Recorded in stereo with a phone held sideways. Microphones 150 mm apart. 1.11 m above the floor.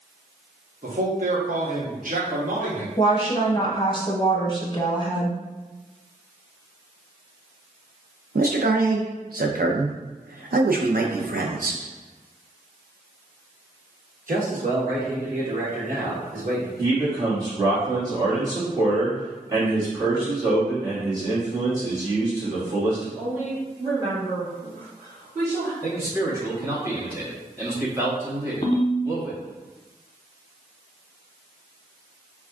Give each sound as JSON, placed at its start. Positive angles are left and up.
{"t": 0.8, "sound": "a man speaking", "side_deg": -60, "distance_m": 1.1}
{"t": 3.0, "sound": "a woman speaking", "side_deg": 30, "distance_m": 0.8}
{"t": 8.3, "sound": "a man speaking", "side_deg": -75, "distance_m": 0.6}
{"t": 14.3, "sound": "a man speaking", "side_deg": -65, "distance_m": 1.0}
{"t": 16.8, "sound": "a man speaking", "side_deg": -25, "distance_m": 1.8}
{"t": 23.2, "sound": "a woman speaking", "side_deg": -20, "distance_m": 1.8}
{"t": 25.8, "sound": "a man speaking", "side_deg": -20, "distance_m": 0.7}
{"t": 28.6, "sound": "a ringtone", "side_deg": 40, "distance_m": 0.9}